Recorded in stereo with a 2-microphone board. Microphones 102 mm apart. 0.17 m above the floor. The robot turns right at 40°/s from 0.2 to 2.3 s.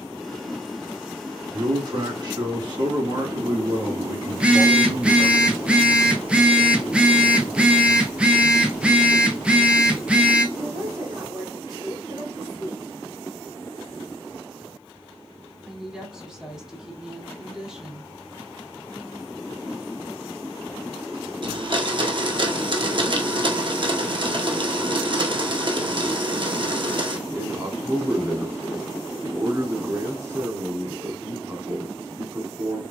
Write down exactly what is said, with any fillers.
The old track shows so remarkably well that we can follow them. I need exercise to keep me in condition. In October, then, in order the grand ceremony of Yitzhak be performed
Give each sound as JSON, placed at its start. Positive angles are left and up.
{"t": 1.5, "sound": "a man speaking", "azimuth_deg": -125, "distance_m": 1.7}
{"t": 4.3, "sound": "a phone buzzing", "side_deg": -10, "distance_m": 0.8}
{"t": 10.6, "sound": "a woman speaking", "side_deg": -35, "distance_m": 2.5}
{"t": 15.7, "sound": "a woman speaking", "side_deg": -5, "distance_m": 1.2}
{"t": 21.4, "sound": "a blender", "side_deg": -50, "distance_m": 0.9}
{"t": 27.3, "sound": "a man speaking", "side_deg": -25, "distance_m": 1.2}